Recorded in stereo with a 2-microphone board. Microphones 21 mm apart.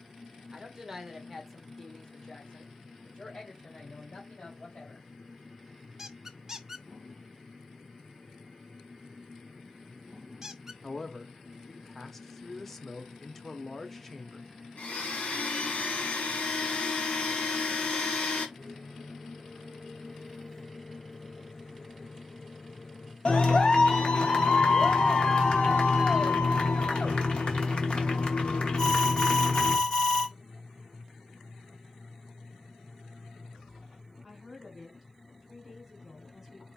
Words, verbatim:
I don't deny that I've had some dealings with Jackson, but your Egerton I know nothing of whatever. However, he passed through the smoke into a large chamber.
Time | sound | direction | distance
0.5 | a woman speaking | 25° right (ahead or behind) | 1.3 m
6.0 | a squeak | 20° right (ahead or behind) | 0.7 m
10.8 | a man speaking | 10° left (ahead or behind) | 0.8 m
14.8 | a blender | 80° left | 1.6 m
18.6 | a microwave | 30° left (ahead or behind) | 2 m
23.2 | a clap | 45° left (ahead or behind) | 1.3 m
28.8 | an alarm | 20° left (ahead or behind) | 2.5 m
34.2 | a woman speaking | centre (ahead or behind) | 1.7 m